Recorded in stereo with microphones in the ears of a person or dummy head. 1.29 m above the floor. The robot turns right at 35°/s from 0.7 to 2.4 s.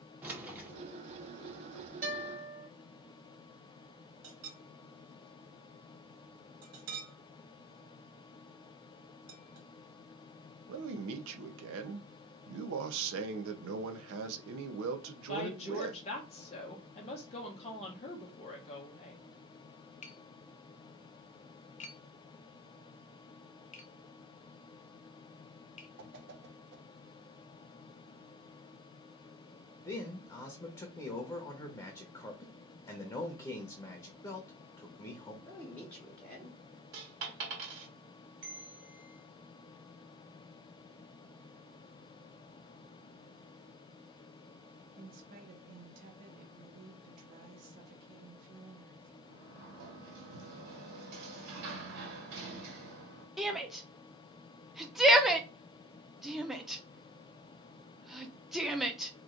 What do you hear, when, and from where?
0.2 s keys jangling: 10° right (ahead or behind), 0.7 m
2.0 s a guitar: 40° right (ahead or behind), 1.9 m; by 2.7 s 50° right (ahead or behind), 1.9 m
4.2 s a clink: 80° right, 1.7 m
10.7 s a man speaking: 80° right, 0.7 m
15.3 s a woman speaking: 35° left (ahead or behind), 0.6 m
20.0 s tapping: 35° left (ahead or behind), 0.5 m
26.0 s a whoosh: 55° right (ahead or behind), 0.6 m
29.8 s a man speaking: 20° left (ahead or behind), 0.7 m
35.4 s a man speaking: 5° left (ahead or behind), 1.0 m
36.9 s a dropped coin: 55° right (ahead or behind), 1.7 m
38.4 s a bell: 60° right (ahead or behind), 1.3 m
45.0 s a woman speaking: 50° right (ahead or behind), 0.8 m
49.3 s a sliding door: 60° right (ahead or behind), 1.8 m
53.4 s a shout: centre (ahead or behind), 0.5 m